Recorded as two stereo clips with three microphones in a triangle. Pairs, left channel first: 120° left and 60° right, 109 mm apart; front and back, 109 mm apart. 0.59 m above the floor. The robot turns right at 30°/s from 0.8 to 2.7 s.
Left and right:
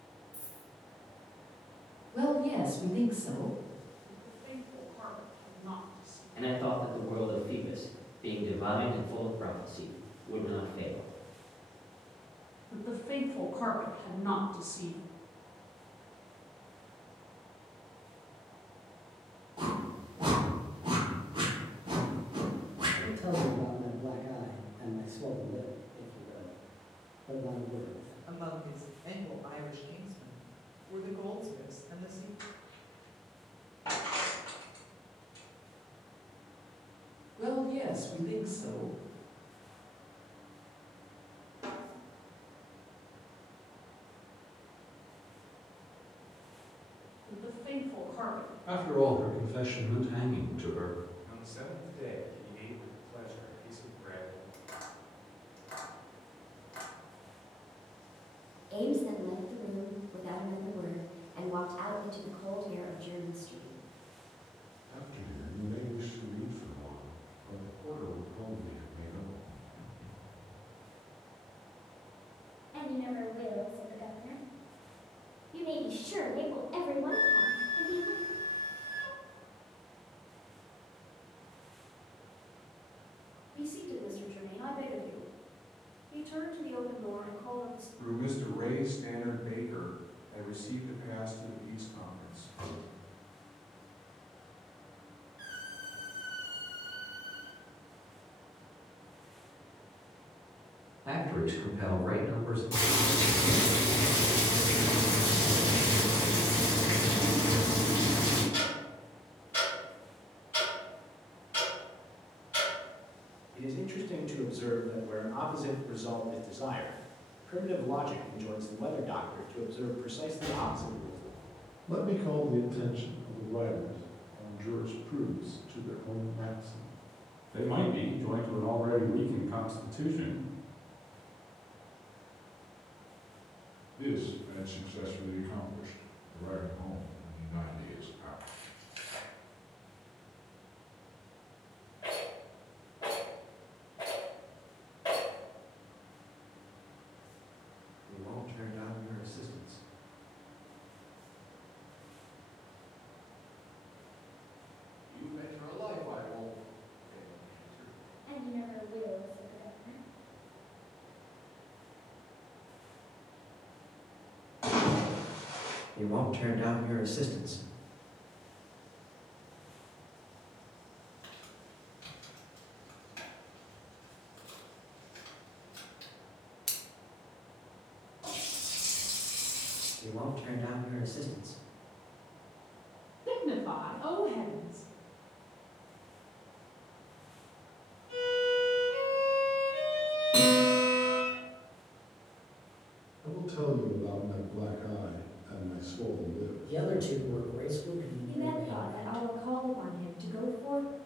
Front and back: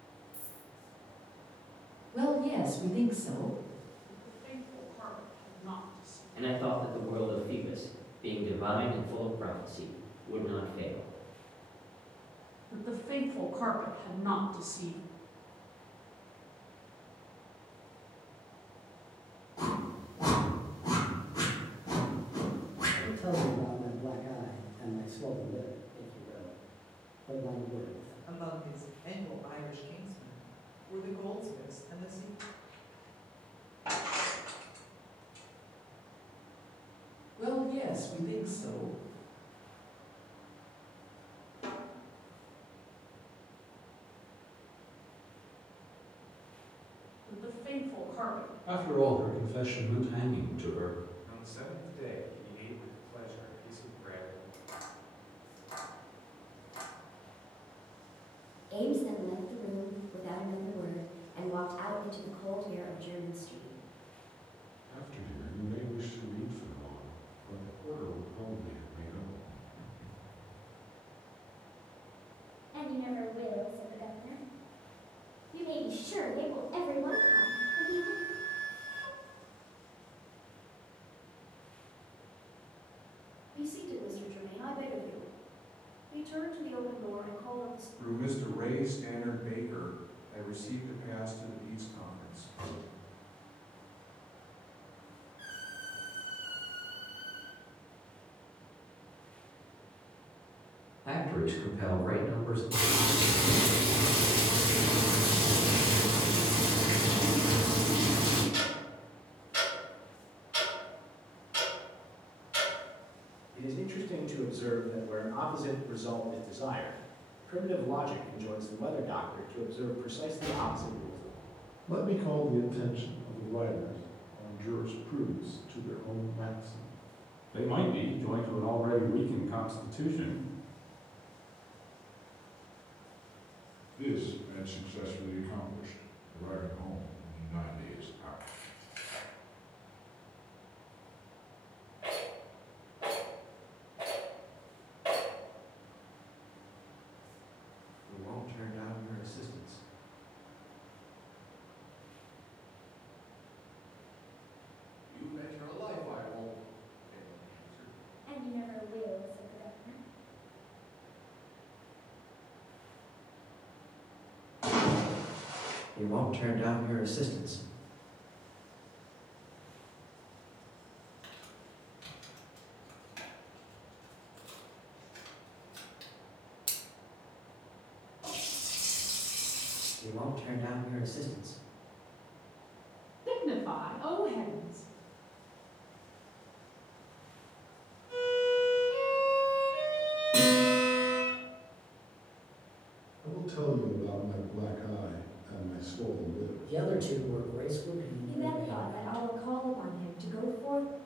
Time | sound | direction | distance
0.3 | a dropped coin | 175° right | 0.8 m
2.1 | a woman speaking | 125° right | 1.2 m
4.0 | a woman speaking | 85° right | 1.0 m
6.3 | a man speaking | 150° left | 1.3 m
12.7 | a woman speaking | 155° left | 0.6 m
19.6 | a whoosh | 40° right | 0.6 m
23.0 | a man speaking | 50° right | 0.7 m
28.2 | a woman speaking | 45° right | 0.6 m
32.4 | crushing | 145° left | 1.4 m
37.4 | a woman speaking | 140° right | 1.3 m
41.6 | a snare drum | straight ahead | 0.7 m
47.3 | a woman speaking | 80° left | 1.5 m
48.7 | a man speaking | 175° left | 0.9 m
51.2 | a man speaking | 30° left | 1.3 m
54.5 | tapping | 45° left | 0.8 m
58.7 | a woman speaking | 55° left | 0.8 m
64.9 | a man speaking | 90° right | 1.4 m
69.5 | footsteps | 115° left | 0.6 m
72.7 | a woman speaking | 170° right | 0.7 m
75.5 | a woman speaking | 35° left | 0.9 m
77.1 | a flute | 115° left | 1.4 m
83.5 | a woman speaking | 175° left | 1.1 m
88.0 | a man speaking | 125° left | 1.1 m
92.6 | a crack | 160° left | 1.5 m
95.4 | a squeak | 110° right | 0.9 m
101.0 | a man speaking | 35° right | 0.8 m
102.7 | boiling | 175° left | 1.2 m
108.5 | ticking | 65° left | 1.5 m
113.5 | a man speaking | 150° right | 0.8 m
120.4 | an explosion | 125° right | 0.9 m
121.9 | a man speaking | 35° left | 0.7 m
127.5 | a man speaking | 5° right | 1.2 m
134.0 | a man speaking | 75° left | 1.4 m
138.4 | tearing paper | 70° right | 0.5 m
142.0 | a rattle | 155° left | 0.9 m
148.1 | a man speaking | 15° right | 0.6 m
155.1 | a man speaking | 40° right | 1.1 m
158.3 | a woman speaking | 125° left | 0.8 m
164.6 | a splash | 60° left | 1.1 m
165.9 | a man speaking | 115° left | 1.3 m
171.2 | crumpling | 95° left | 1.2 m
176.7 | scissors | 35° left | 0.6 m
178.2 | a running tap | 75° left | 1.2 m
180.0 | a man speaking | 170° left | 1.0 m
183.2 | a woman speaking | 120° left | 0.9 m
188.1 | a violin | 110° left | 0.9 m
190.3 | a guitar | 175° left | 1.3 m
193.2 | a man speaking | 165° left | 1.6 m
196.7 | a man speaking | 155° left | 1.0 m
198.3 | a woman speaking | 35° right | 1.0 m